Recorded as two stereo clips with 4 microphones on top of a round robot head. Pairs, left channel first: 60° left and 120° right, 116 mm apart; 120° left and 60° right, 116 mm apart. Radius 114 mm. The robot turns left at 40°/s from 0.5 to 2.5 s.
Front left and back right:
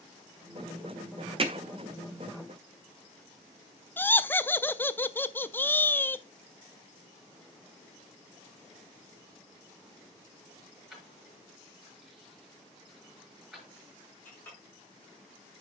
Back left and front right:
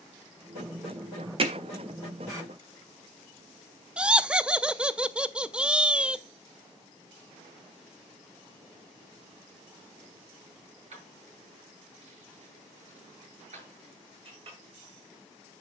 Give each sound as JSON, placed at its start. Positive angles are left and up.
{"t": 1.4, "sound": "hammering", "azimuth_deg": -90, "distance_m": 1.6}
{"t": 4.0, "sound": "laughter", "azimuth_deg": 10, "distance_m": 0.7}
{"t": 10.9, "sound": "keys jangling", "azimuth_deg": -30, "distance_m": 6.0}
{"t": 14.2, "sound": "a clink", "azimuth_deg": -15, "distance_m": 5.0}